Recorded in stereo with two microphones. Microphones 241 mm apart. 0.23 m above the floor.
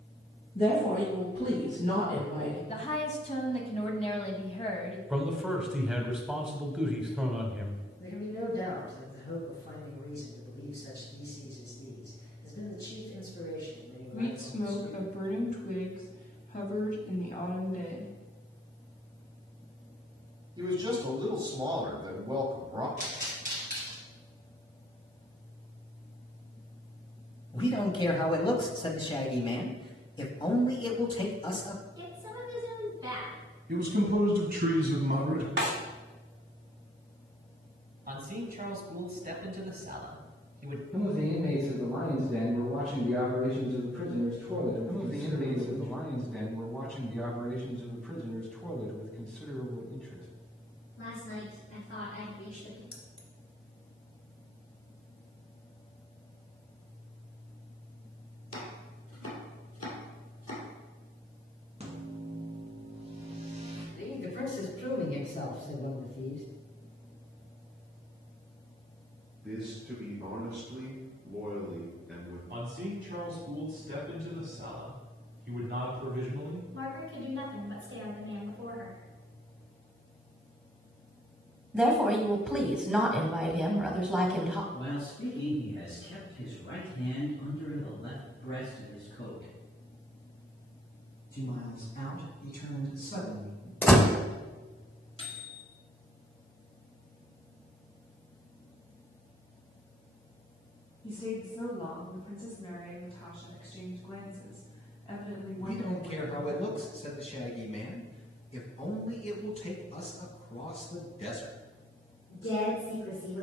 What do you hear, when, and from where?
0.6 s a woman speaking: 30° left (ahead or behind), 3 m
2.7 s a woman speaking: 25° left (ahead or behind), 1.2 m
5.1 s a man speaking: centre (ahead or behind), 1.1 m
8.0 s a man speaking: 45° left (ahead or behind), 3 m
14.1 s a woman speaking: 35° left (ahead or behind), 1.2 m
20.6 s a man speaking: 20° right (ahead or behind), 1.3 m
23.0 s a pop: 35° right (ahead or behind), 3 m
27.5 s a man speaking: 20° left (ahead or behind), 1.0 m
32.0 s a woman speaking: 15° right (ahead or behind), 2.5 m
33.7 s a man speaking: 40° right (ahead or behind), 2 m
35.6 s a snare drum: 50° right (ahead or behind), 1.2 m
38.1 s a man speaking: 35° right (ahead or behind), 1.2 m
40.9 s a man speaking: centre (ahead or behind), 3 m
44.9 s a man speaking: 5° left (ahead or behind), 1.5 m
51.0 s a woman speaking: 65° left (ahead or behind), 2.5 m
52.9 s keys jangling: 60° left (ahead or behind), 1.3 m
58.5 s chopping: 75° left (ahead or behind), 1.8 m
61.8 s a microwave: 25° right (ahead or behind), 2 m
64.0 s a man speaking: 50° left (ahead or behind), 2 m
69.4 s a man speaking: 5° right (ahead or behind), 3 m
72.5 s a man speaking: 45° right (ahead or behind), 1.5 m
76.7 s a woman speaking: 60° right (ahead or behind), 2.5 m
81.7 s a woman speaking: 5° right (ahead or behind), 1.3 m
84.7 s a man speaking: 55° left (ahead or behind), 2 m
91.3 s a man speaking: 40° left (ahead or behind), 2.5 m
93.8 s a door slam: 10° left (ahead or behind), 0.8 m
95.2 s a microwave: 25° left (ahead or behind), 1.3 m
101.0 s a woman speaking: 25° left (ahead or behind), 1.6 m
105.6 s a man speaking: 25° left (ahead or behind), 1.5 m
112.3 s a woman speaking: 65° left (ahead or behind), 2 m